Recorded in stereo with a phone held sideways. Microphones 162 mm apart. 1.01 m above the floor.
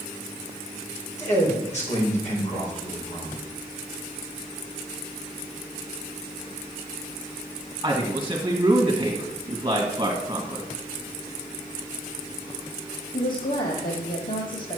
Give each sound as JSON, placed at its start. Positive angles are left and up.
{"t": 1.2, "sound": "a man speaking", "side_deg": 50, "distance_m": 4.0}
{"t": 7.8, "sound": "a man speaking", "side_deg": -20, "distance_m": 1.8}
{"t": 13.1, "sound": "a woman speaking", "side_deg": 60, "distance_m": 1.6}